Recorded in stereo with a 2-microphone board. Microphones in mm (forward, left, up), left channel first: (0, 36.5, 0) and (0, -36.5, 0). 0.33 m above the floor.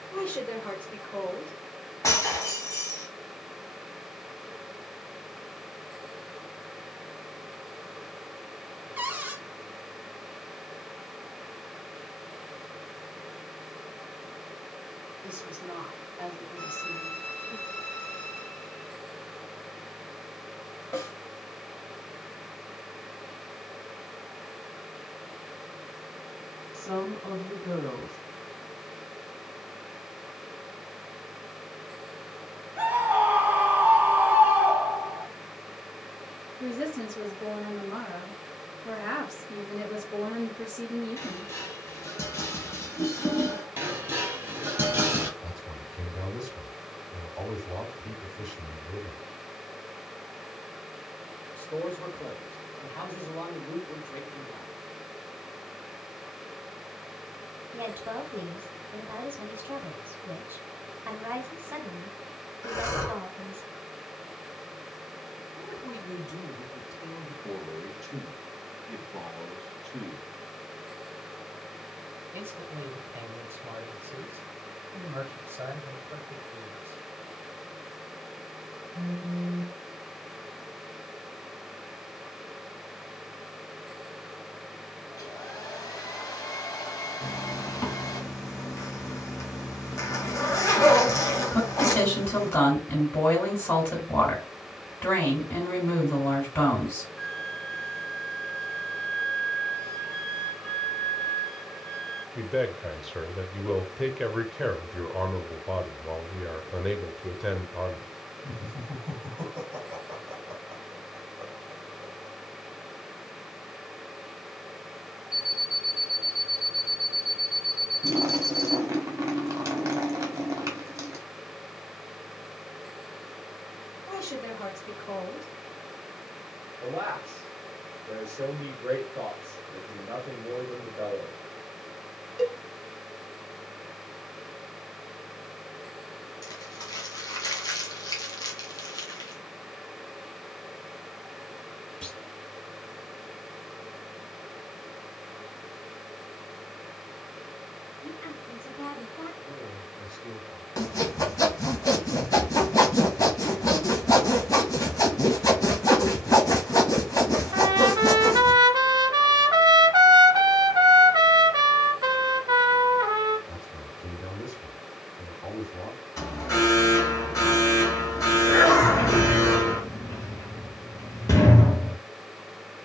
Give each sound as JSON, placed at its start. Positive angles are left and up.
{"t": 0.1, "sound": "a woman speaking", "side_deg": 20, "distance_m": 1.3}
{"t": 2.0, "sound": "breaking glass", "side_deg": 50, "distance_m": 1.5}
{"t": 9.0, "sound": "a cupboard door", "side_deg": -25, "distance_m": 0.7}
{"t": 15.2, "sound": "a woman speaking", "side_deg": -20, "distance_m": 1.7}
{"t": 16.6, "sound": "a violin", "side_deg": 15, "distance_m": 1.4}
{"t": 20.9, "sound": "a snare drum", "side_deg": 45, "distance_m": 1.5}
{"t": 26.7, "sound": "a woman speaking", "side_deg": -15, "distance_m": 3.0}
{"t": 32.8, "sound": "a scream", "side_deg": -25, "distance_m": 1.3}
{"t": 36.6, "sound": "a woman speaking", "side_deg": 0, "distance_m": 1.8}
{"t": 41.2, "sound": "dishes clattering", "side_deg": 40, "distance_m": 1.4}
{"t": 43.8, "sound": "dishes clattering", "side_deg": -35, "distance_m": 1.1}
{"t": 45.4, "sound": "a man speaking", "side_deg": -10, "distance_m": 3.0}
{"t": 51.6, "sound": "a man speaking", "side_deg": 25, "distance_m": 1.6}
{"t": 57.7, "sound": "a woman speaking", "side_deg": -30, "distance_m": 1.1}
{"t": 62.6, "sound": "breathing", "side_deg": 50, "distance_m": 2.5}
{"t": 65.6, "sound": "a woman speaking", "side_deg": 65, "distance_m": 3.0}
{"t": 67.4, "sound": "a man speaking", "side_deg": 0, "distance_m": 2.5}
{"t": 72.3, "sound": "a man speaking", "side_deg": -35, "distance_m": 1.2}
{"t": 79.0, "sound": "a phone buzzing", "side_deg": 10, "distance_m": 1.5}
{"t": 85.1, "sound": "a hair dryer", "side_deg": 65, "distance_m": 1.1}
{"t": 87.2, "sound": "a zipper", "side_deg": 50, "distance_m": 1.4}
{"t": 91.5, "sound": "a woman speaking", "side_deg": 35, "distance_m": 2.5}
{"t": 97.2, "sound": "a flute", "side_deg": 15, "distance_m": 2.5}
{"t": 102.3, "sound": "a man speaking", "side_deg": -5, "distance_m": 0.9}
{"t": 108.4, "sound": "laughter", "side_deg": -30, "distance_m": 2.5}
{"t": 115.3, "sound": "an alarm clock", "side_deg": 60, "distance_m": 1.6}
{"t": 118.0, "sound": "a splash", "side_deg": -45, "distance_m": 1.4}
{"t": 124.1, "sound": "a woman speaking", "side_deg": 50, "distance_m": 1.9}
{"t": 126.8, "sound": "a man speaking", "side_deg": -30, "distance_m": 1.8}
{"t": 132.4, "sound": "a cowbell", "side_deg": 0, "distance_m": 0.6}
{"t": 136.4, "sound": "crumpling", "side_deg": 65, "distance_m": 1.3}
{"t": 142.0, "sound": "a clunk", "side_deg": 15, "distance_m": 0.7}
{"t": 148.0, "sound": "a woman speaking", "side_deg": 30, "distance_m": 2.5}
{"t": 149.4, "sound": "a man speaking", "side_deg": -5, "distance_m": 3.0}
{"t": 150.8, "sound": "sawing", "side_deg": 55, "distance_m": 1.1}
{"t": 157.5, "sound": "a trumpet", "side_deg": -80, "distance_m": 0.7}
{"t": 163.5, "sound": "a man speaking", "side_deg": 65, "distance_m": 3.0}
{"t": 166.2, "sound": "an alarm", "side_deg": 50, "distance_m": 3.0}
{"t": 168.8, "sound": "a sliding door", "side_deg": 50, "distance_m": 1.9}